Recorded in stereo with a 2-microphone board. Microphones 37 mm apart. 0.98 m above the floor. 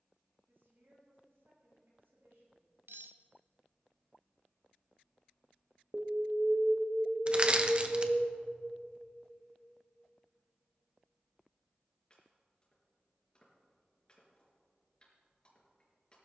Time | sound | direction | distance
0.5 | a woman speaking | 85° right | 6 m
2.9 | cutlery clinking | 80° right | 0.6 m
5.9 | an alarm | 25° right (ahead or behind) | 0.8 m
7.3 | crushing | 30° right (ahead or behind) | 1.0 m
12.1 | chopping | 25° left (ahead or behind) | 4 m